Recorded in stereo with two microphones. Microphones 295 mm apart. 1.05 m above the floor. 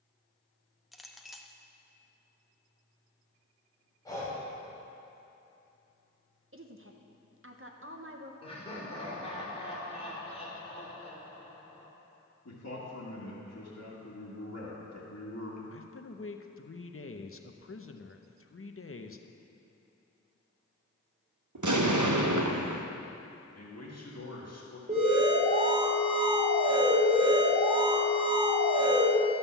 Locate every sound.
0.9 s a clink: centre (ahead or behind), 0.7 m
4.0 s breathing: 10° left (ahead or behind), 3 m
6.5 s a woman speaking: 45° right (ahead or behind), 0.8 m
8.4 s laughter: 20° left (ahead or behind), 3.5 m
12.4 s a man speaking: 65° left (ahead or behind), 1.7 m
15.7 s a man speaking: 45° left (ahead or behind), 0.7 m
21.6 s an explosion: 85° right, 0.7 m
23.6 s a man speaking: 60° left (ahead or behind), 2.0 m
24.9 s an alarm: 25° right (ahead or behind), 3.5 m